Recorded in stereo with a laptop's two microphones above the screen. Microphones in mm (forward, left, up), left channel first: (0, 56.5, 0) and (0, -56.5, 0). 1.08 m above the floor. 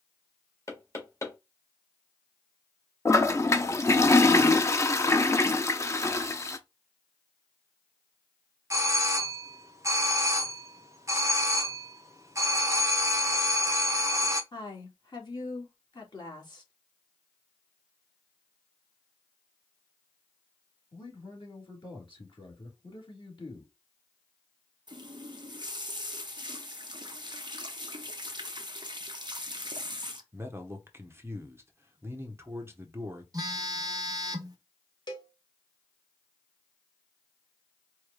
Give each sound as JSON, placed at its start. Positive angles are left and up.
{"t": 0.7, "sound": "knocking", "side_deg": 25, "distance_m": 1.7}
{"t": 3.0, "sound": "a toilet flushing", "side_deg": 25, "distance_m": 0.6}
{"t": 8.7, "sound": "a doorbell", "side_deg": -30, "distance_m": 0.6}
{"t": 14.5, "sound": "a woman speaking", "side_deg": 40, "distance_m": 1.9}
{"t": 20.9, "sound": "a man speaking", "side_deg": 50, "distance_m": 3.5}
{"t": 24.9, "sound": "a running tap", "side_deg": -40, "distance_m": 0.6}
{"t": 30.3, "sound": "a man speaking", "side_deg": -20, "distance_m": 0.7}
{"t": 33.3, "sound": "a phone buzzing", "side_deg": -35, "distance_m": 0.7}
{"t": 35.1, "sound": "a cowbell", "side_deg": 40, "distance_m": 1.1}